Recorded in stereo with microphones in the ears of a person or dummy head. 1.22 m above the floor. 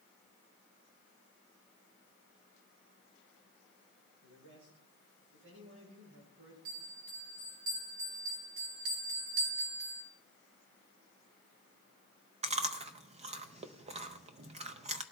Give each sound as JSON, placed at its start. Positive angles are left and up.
{"t": 4.2, "sound": "a man speaking", "side_deg": -65, "distance_m": 5.5}
{"t": 6.7, "sound": "a bell", "side_deg": -75, "distance_m": 4.0}
{"t": 12.4, "sound": "chewing", "side_deg": -40, "distance_m": 0.5}